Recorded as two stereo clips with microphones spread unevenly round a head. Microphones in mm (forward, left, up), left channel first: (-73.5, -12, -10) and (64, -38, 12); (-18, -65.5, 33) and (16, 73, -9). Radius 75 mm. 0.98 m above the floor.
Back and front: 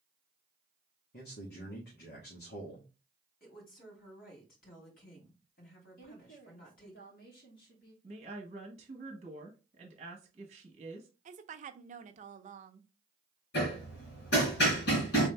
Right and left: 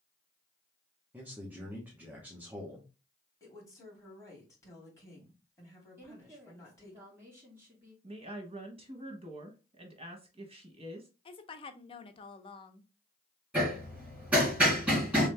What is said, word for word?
Hence, they journeyed to Jackson's Hole. It would serve her right to tell the king and have her In punished for appearance, not the taking. Dalmatian should be. May I run to her door and ask if she is? As if I hadn't known it all along.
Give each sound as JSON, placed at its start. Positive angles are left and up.
{"t": 1.1, "sound": "a man speaking", "azimuth_deg": 155, "distance_m": 1.3}
{"t": 3.4, "sound": "a woman speaking", "azimuth_deg": 180, "distance_m": 2.5}
{"t": 6.0, "sound": "a woman speaking", "azimuth_deg": 150, "distance_m": 2.0}
{"t": 8.0, "sound": "a woman speaking", "azimuth_deg": 45, "distance_m": 1.1}
{"t": 11.2, "sound": "a woman speaking", "azimuth_deg": -45, "distance_m": 0.7}
{"t": 13.5, "sound": "hammering", "azimuth_deg": 160, "distance_m": 2.5}